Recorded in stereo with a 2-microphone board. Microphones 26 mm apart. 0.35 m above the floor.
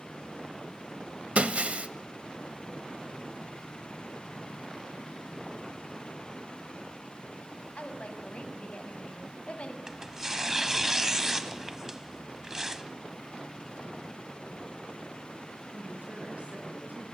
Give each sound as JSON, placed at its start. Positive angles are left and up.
{"t": 1.4, "sound": "breaking glass", "side_deg": -60, "distance_m": 0.8}
{"t": 7.8, "sound": "a woman speaking", "side_deg": 60, "distance_m": 2.0}
{"t": 9.9, "sound": "tearing paper", "side_deg": -20, "distance_m": 1.1}
{"t": 15.7, "sound": "a woman speaking", "side_deg": -80, "distance_m": 4.0}